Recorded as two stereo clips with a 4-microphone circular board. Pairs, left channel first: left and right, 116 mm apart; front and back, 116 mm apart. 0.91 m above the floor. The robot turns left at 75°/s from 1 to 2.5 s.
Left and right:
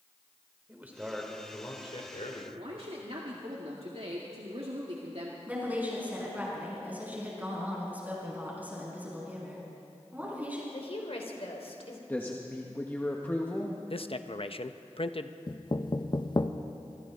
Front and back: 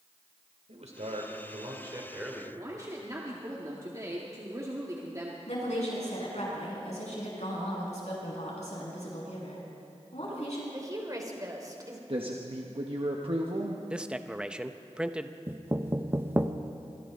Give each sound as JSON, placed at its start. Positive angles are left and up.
{"t": 0.7, "sound": "a man speaking", "azimuth_deg": -165, "distance_m": 3.5}
{"t": 2.5, "sound": "a man speaking", "azimuth_deg": -120, "distance_m": 2.0}
{"t": 5.5, "sound": "a woman speaking", "azimuth_deg": -15, "distance_m": 7.5}
{"t": 10.7, "sound": "a woman speaking", "azimuth_deg": 120, "distance_m": 3.0}
{"t": 12.1, "sound": "a man speaking", "azimuth_deg": 160, "distance_m": 1.4}
{"t": 13.9, "sound": "a man speaking", "azimuth_deg": 100, "distance_m": 0.8}
{"t": 15.5, "sound": "knocking", "azimuth_deg": 115, "distance_m": 0.8}